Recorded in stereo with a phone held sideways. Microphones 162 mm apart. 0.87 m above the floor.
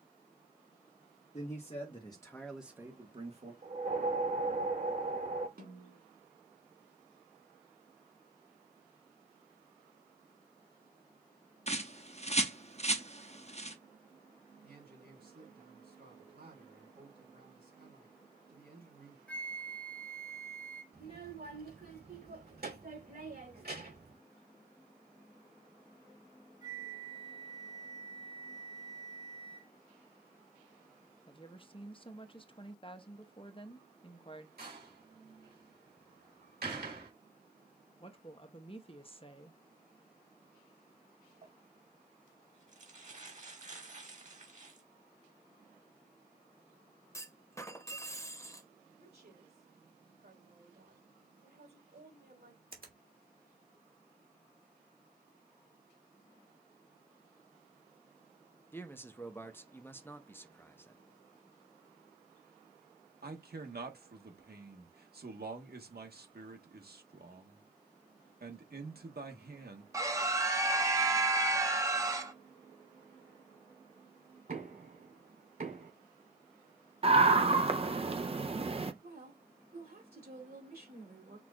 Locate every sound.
1.3 s a man speaking: 50° left (ahead or behind), 1.5 m; by 3.5 s 45° right (ahead or behind), 1.2 m
3.6 s a whoosh: 55° right (ahead or behind), 1.3 m
5.6 s a snare drum: 70° right (ahead or behind), 2.0 m
11.7 s a bird: 40° left (ahead or behind), 0.7 m
14.6 s a man speaking: 75° right (ahead or behind), 3.5 m
19.3 s a flute: 10° left (ahead or behind), 1.1 m
20.9 s a child speaking: 80° right, 3.5 m
26.6 s a flute: 50° left (ahead or behind), 1.6 m
31.3 s a woman speaking: 35° left (ahead or behind), 0.7 m
34.6 s a door slam: 90° right, 2.5 m
38.0 s a woman speaking: 35° left (ahead or behind), 0.8 m
41.4 s crumpling: 50° right (ahead or behind), 1.4 m
47.1 s a clunk: 20° left (ahead or behind), 0.6 m
49.0 s a woman speaking: 80° right, 3.5 m
52.7 s a finger snap: 65° right (ahead or behind), 1.8 m
58.7 s a man speaking: 15° left (ahead or behind), 0.7 m
63.2 s a man speaking: 80° right, 1.2 m
69.9 s a scream: 20° right (ahead or behind), 1.1 m
74.5 s knocking: 60° right (ahead or behind), 2.5 m
77.0 s a scream: 35° right (ahead or behind), 0.7 m
79.0 s a woman speaking: 80° right, 3.5 m